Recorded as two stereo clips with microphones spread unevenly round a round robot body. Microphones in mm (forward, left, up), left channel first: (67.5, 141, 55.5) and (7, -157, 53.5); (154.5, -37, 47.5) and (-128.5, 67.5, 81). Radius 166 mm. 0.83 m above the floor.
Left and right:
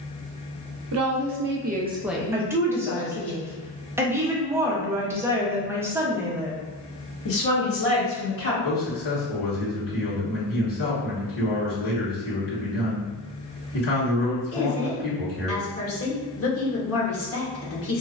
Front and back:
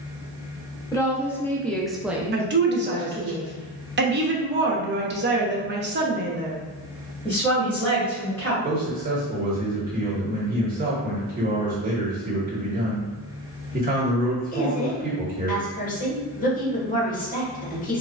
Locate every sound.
0.9 s a woman speaking: 95° right, 0.8 m; by 3.3 s 85° left, 0.8 m
2.3 s a woman speaking: 175° right, 0.7 m
7.2 s a woman speaking: 65° left, 1.9 m
8.6 s a man speaking: 95° left, 1.9 m
14.5 s a woman speaking: 40° left, 1.2 m